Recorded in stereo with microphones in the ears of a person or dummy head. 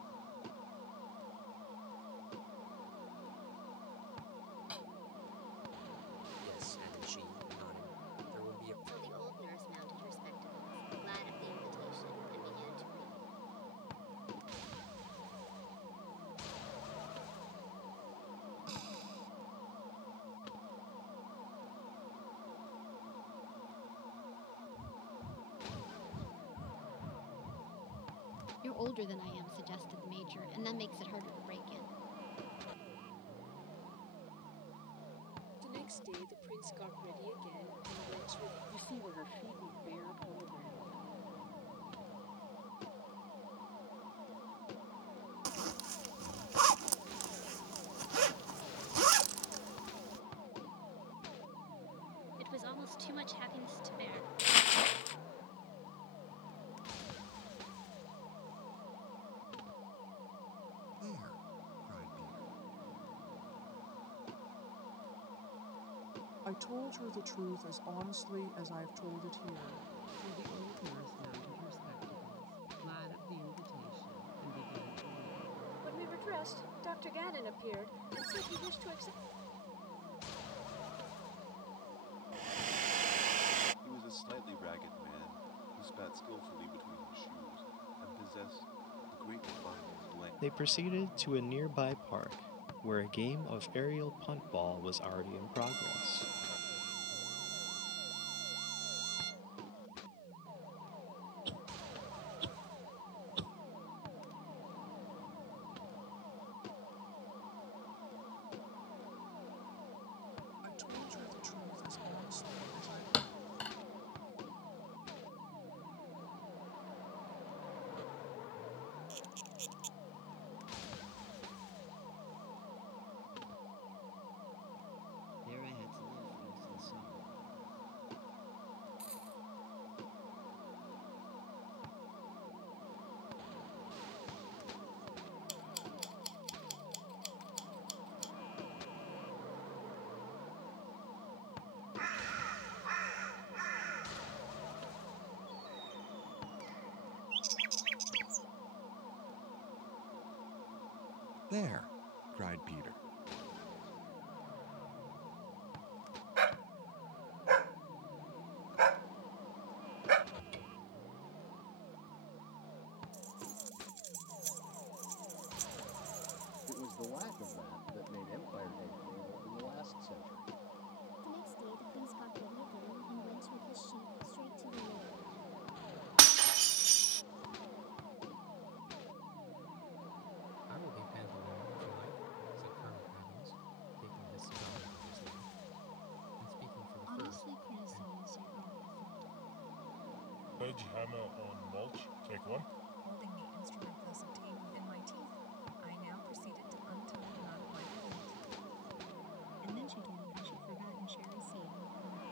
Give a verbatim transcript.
Yes, and she nodded. There will be a... So the old nurse mounted her spectacles, glad of the invitation, and began to read. You're older than I am, suggested the Major, and that makes it harder to break in. The next day, the prince got ready again and went to it. You see where her feet were bare upon the ground. It was almost too much happiness to bear. I told her the truth as honestly as I've told it here. So the old nurse mounted her spectacles, glad of the invitation, and began to read. When we were dressed, Doctor Gannon appeared and said he wished to accept... He was a slightly ragged man who spat skillfully between his shoes and possessed the great refinement of length. They proceeded to a nearby park, where a game of aerial punt ball was already in progress. There, cried Peter. It was the lack of that that made Empire Day fail in the last century. The next day, the prince got ready again and went with his sheep straight to the river. Wedge hammer on mulch. Take one. Holding the instrument thus obtained within my teeth, I now proceeded to untie the knot of my feet. And then she told me that she'd forgotten Sherry's seed.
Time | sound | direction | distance
4.7 | a snare drum | 10° right (ahead or behind) | ?
6.4 | a man speaking | 85° right | ?
8.8 | a woman speaking | 60° right (ahead or behind) | ?
18.7 | a snare drum | 85° right | ?
24.8 | breathing | 45° right (ahead or behind) | ?
28.6 | a woman speaking | 35° left (ahead or behind) | ?
35.6 | a woman speaking | 45° right (ahead or behind) | ?
38.7 | a woman speaking | 10° left (ahead or behind) | ?
45.5 | a zipper | 75° right (ahead or behind) | ?
52.4 | a woman speaking | 50° right (ahead or behind) | ?
54.4 | crumpling | 40° left (ahead or behind) | ?
61.0 | a man speaking | 65° right (ahead or behind) | ?
66.5 | a woman speaking | 20° right (ahead or behind) | ?
70.2 | a woman speaking | 60° right (ahead or behind) | ?
75.8 | a woman speaking | 15° right (ahead or behind) | ?
78.1 | a ringtone | 55° right (ahead or behind) | ?
82.3 | a hair dryer | 40° right (ahead or behind) | ?
83.8 | a man speaking | 20° left (ahead or behind) | ?
90.4 | a man speaking | 40° left (ahead or behind) | ?
95.5 | a violin | 85° right | ?
101.5 | a whoosh | 55° right (ahead or behind) | ?
110.6 | a woman speaking | 80° right | ?
113.1 | a thud | 10° left (ahead or behind) | ?
119.1 | a camera shutter | 70° right (ahead or behind) | ?
125.5 | a man speaking | 40° right (ahead or behind) | ?
129.0 | a dropped coin | 5° right (ahead or behind) | ?
135.5 | scissors | 5° right (ahead or behind) | ?
141.9 | a bird | 65° right (ahead or behind) | ?
147.3 | a bird | 70° right (ahead or behind) | ?
151.5 | a man speaking | 35° right (ahead or behind) | ?
156.4 | a dog barking | 60° right (ahead or behind) | ?
160.3 | a cupboard door | 60° right (ahead or behind) | ?
163.1 | keys jangling | 55° right (ahead or behind) | ?
166.7 | a man speaking | 20° left (ahead or behind) | ?
171.2 | a woman speaking | 65° left (ahead or behind) | ?
176.2 | breaking glass | 60° right (ahead or behind) | ?
180.7 | a man speaking | 65° right (ahead or behind) | ?
187.1 | a woman speaking | 75° right (ahead or behind) | ?
190.6 | hammering | 40° right (ahead or behind) | ?
193.1 | a woman speaking | 60° right (ahead or behind) | ?
199.6 | a woman speaking | 40° right (ahead or behind) | ?